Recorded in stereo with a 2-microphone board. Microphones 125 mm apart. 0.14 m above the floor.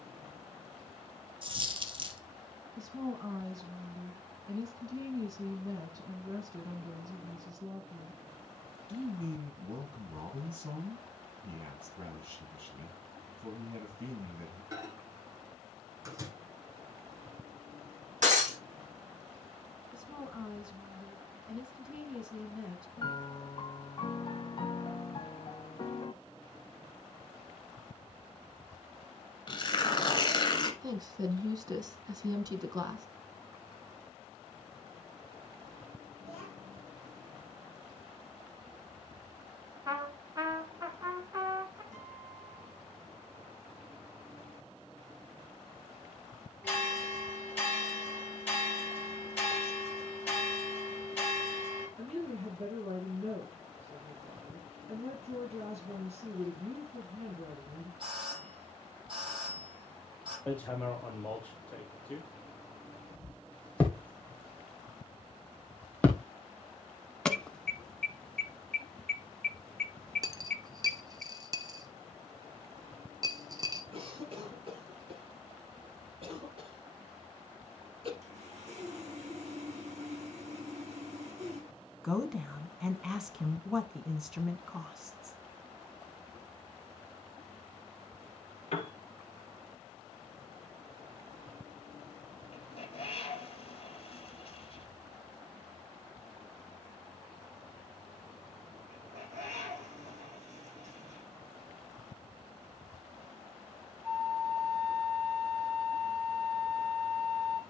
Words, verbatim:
The small eyes wander, and instantaneously met and rested on those of Missus Loveday. "Do you mean Welcome Robinson?" he asked, rather sheepishly, for he had a feeling that he... The small eyes wandered, and instantaneously met... "Thanks," said Eustace, as he emptied the glass. "Amelia had better write a note," said her father, "and let George Osborne see what a beautiful handwriting and..." Sledgehammer on mulch, take two. "Go down and ask him what the instrument costs."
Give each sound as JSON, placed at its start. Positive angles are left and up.
{"t": 1.4, "sound": "a dropped coin", "side_deg": -45, "distance_m": 1.0}
{"t": 2.8, "sound": "a woman speaking", "side_deg": -30, "distance_m": 1.2}
{"t": 8.9, "sound": "a man speaking", "side_deg": -45, "distance_m": 3.5}
{"t": 14.7, "sound": "a microwave", "side_deg": -25, "distance_m": 1.5}
{"t": 18.2, "sound": "breaking glass", "side_deg": -75, "distance_m": 4.0}
{"t": 19.9, "sound": "a woman speaking", "side_deg": -10, "distance_m": 1.1}
{"t": 23.0, "sound": "a piano", "side_deg": 40, "distance_m": 0.5}
{"t": 29.5, "sound": "tearing paper", "side_deg": 35, "distance_m": 1.7}
{"t": 30.8, "sound": "a woman speaking", "side_deg": -30, "distance_m": 1.3}
{"t": 36.2, "sound": "a child speaking", "side_deg": -70, "distance_m": 2.0}
{"t": 39.9, "sound": "a trumpet", "side_deg": -30, "distance_m": 1.3}
{"t": 41.9, "sound": "a guitar", "side_deg": -75, "distance_m": 5.0}
{"t": 46.6, "sound": "a bell", "side_deg": 15, "distance_m": 3.5}
{"t": 52.0, "sound": "a woman speaking", "side_deg": -60, "distance_m": 3.0}
{"t": 58.0, "sound": "a doorbell", "side_deg": -45, "distance_m": 7.5}
{"t": 60.5, "sound": "hammering", "side_deg": 10, "distance_m": 2.0}
{"t": 67.2, "sound": "an alarm", "side_deg": 5, "distance_m": 0.8}
{"t": 70.2, "sound": "a dropped coin", "side_deg": -30, "distance_m": 0.6}
{"t": 73.9, "sound": "a cough", "side_deg": -50, "distance_m": 2.0}
{"t": 78.2, "sound": "sawing", "side_deg": -60, "distance_m": 6.5}
{"t": 82.0, "sound": "a woman speaking", "side_deg": -5, "distance_m": 1.0}
{"t": 88.7, "sound": "a piano", "side_deg": 55, "distance_m": 1.8}
{"t": 92.5, "sound": "a bird", "side_deg": 50, "distance_m": 1.1}
{"t": 98.9, "sound": "a bird", "side_deg": -70, "distance_m": 7.5}
{"t": 104.0, "sound": "a flute", "side_deg": -5, "distance_m": 1.1}